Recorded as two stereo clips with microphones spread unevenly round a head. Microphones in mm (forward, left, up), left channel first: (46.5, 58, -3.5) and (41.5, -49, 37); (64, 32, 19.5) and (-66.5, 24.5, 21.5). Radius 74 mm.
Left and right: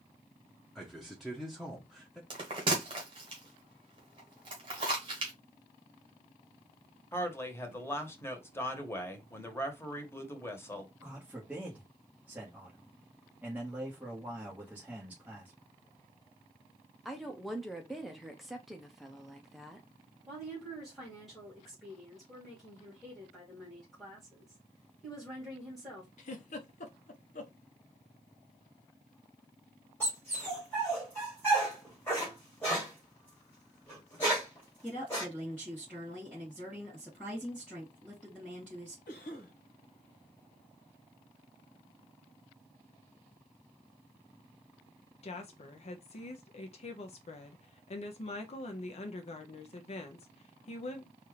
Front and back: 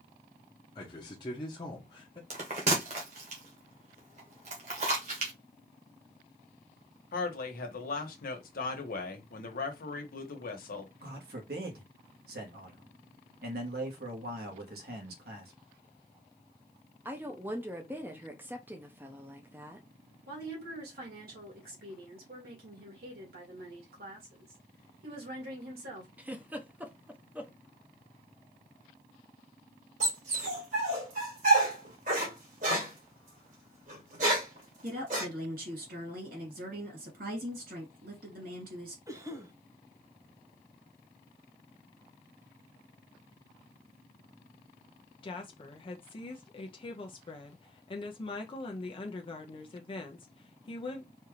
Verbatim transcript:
I visited his home. Hardly had the last notes died away when the referee blew the whistle. God forbid, said Otto, and then lay for a while with his hands clasped. I don't wonder a bit at her accepting a fellow like that. While the Emperor's financial expedients were making him hated by the moneyed classes, he was rendering himself... Get up, said Ling Chu sternly, and exerting a surprising strength, lifted the man to his... Jasper had seized a table spread, and as Michael and the undergardeners advanced, he went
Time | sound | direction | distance
0.8 | a man speaking | 35° right | 0.8 m
2.3 | a bell | 135° right | 1.3 m
7.1 | a woman speaking | 20° left | 1.3 m
11.0 | a man speaking | 175° right | 1.5 m
17.1 | a woman speaking | 120° right | 0.6 m
20.3 | a woman speaking | straight behind | 2 m
26.2 | a giggle | 105° left | 0.7 m
30.0 | a dog barking | 175° left | 2.5 m
34.8 | a woman speaking | 175° left | 2.5 m
39.1 | a cough | 120° left | 1.3 m
45.2 | a woman speaking | 55° left | 0.7 m